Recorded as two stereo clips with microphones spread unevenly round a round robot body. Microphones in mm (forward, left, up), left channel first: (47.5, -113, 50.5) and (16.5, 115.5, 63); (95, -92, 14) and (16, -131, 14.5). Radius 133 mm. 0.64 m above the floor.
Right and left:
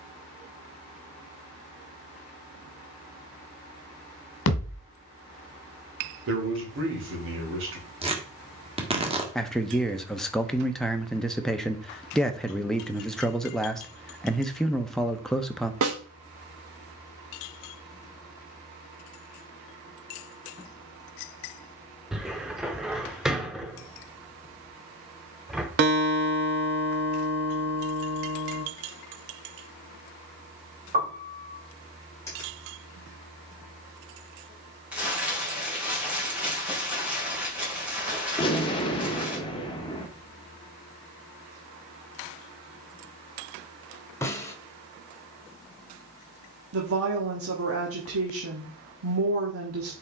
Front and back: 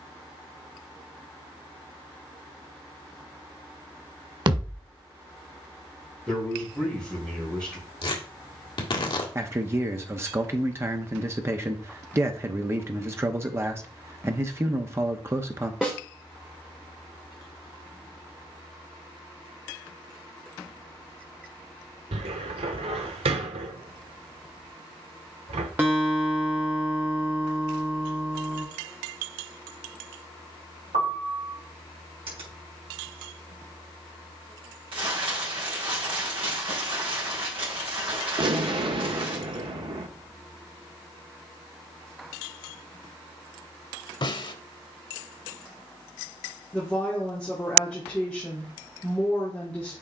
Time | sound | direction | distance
4.5 | a thud | 120° right | 1.8 m
6.3 | a man speaking | 135° left | 3 m
8.0 | tearing paper | 30° left | 1.8 m
9.3 | a man speaking | 165° right | 0.8 m
15.8 | a snare drum | 120° left | 1.5 m
22.1 | a cupboard door | 175° right | 0.6 m
25.8 | a guitar | 135° left | 1.3 m
30.9 | a piano | 160° left | 2 m
32.3 | a finger snap | 160° right | 3.5 m
34.9 | crumpling | 175° right | 3.5 m
38.4 | an explosion | 150° right | 1.1 m
44.2 | a snare drum | 5° right | 1.2 m
46.7 | a woman speaking | 110° left | 1.4 m